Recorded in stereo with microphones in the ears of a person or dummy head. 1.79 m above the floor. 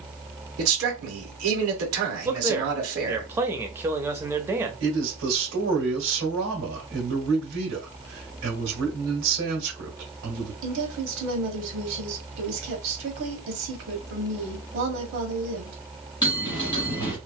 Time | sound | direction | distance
0.6 | a man speaking | 85° right | 1.6 m
2.2 | a man speaking | 15° right (ahead or behind) | 0.6 m
4.8 | a man speaking | 70° right (ahead or behind) | 1.7 m
10.6 | a woman speaking | 75° right (ahead or behind) | 1.3 m
16.2 | a bell | 20° left (ahead or behind) | 1.4 m